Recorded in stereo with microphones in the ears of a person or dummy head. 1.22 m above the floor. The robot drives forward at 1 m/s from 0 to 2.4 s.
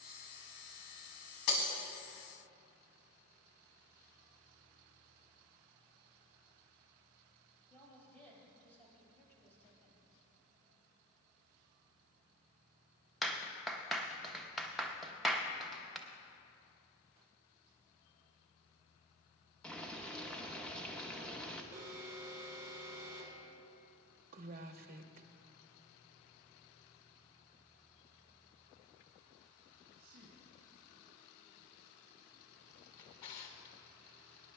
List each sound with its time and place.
1.5 s breaking glass: 55° left (ahead or behind), 1.9 m; by 1.7 s 50° left (ahead or behind), 2 m
7.7 s a woman speaking: 10° left (ahead or behind), 4.5 m
13.2 s a clap: centre (ahead or behind), 0.8 m
19.6 s boiling: 10° left (ahead or behind), 0.9 m
21.7 s an alarm: 15° right (ahead or behind), 2.5 m
24.3 s a woman speaking: 45° right (ahead or behind), 0.9 m
30.0 s a man speaking: 45° right (ahead or behind), 2 m
33.0 s a drawer: 40° left (ahead or behind), 1.4 m